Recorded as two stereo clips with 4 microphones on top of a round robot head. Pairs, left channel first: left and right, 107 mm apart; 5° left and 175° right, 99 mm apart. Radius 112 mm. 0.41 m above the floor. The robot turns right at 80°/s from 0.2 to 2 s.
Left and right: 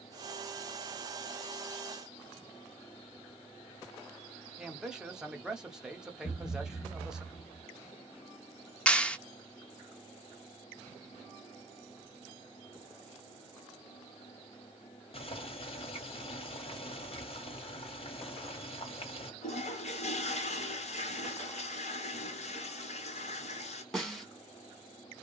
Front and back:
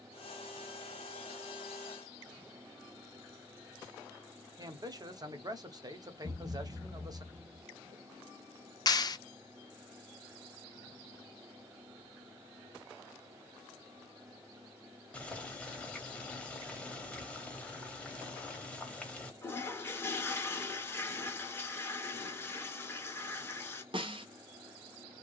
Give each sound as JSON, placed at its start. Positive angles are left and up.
{"t": 4.6, "sound": "a man speaking", "azimuth_deg": -170, "distance_m": 1.1}
{"t": 6.2, "sound": "a thud", "azimuth_deg": 115, "distance_m": 2.0}
{"t": 8.9, "sound": "a clap", "azimuth_deg": 15, "distance_m": 0.7}
{"t": 15.1, "sound": "boiling", "azimuth_deg": 85, "distance_m": 1.5}
{"t": 19.4, "sound": "a toilet flushing", "azimuth_deg": 75, "distance_m": 1.1}
{"t": 23.9, "sound": "a snare drum", "azimuth_deg": 175, "distance_m": 1.3}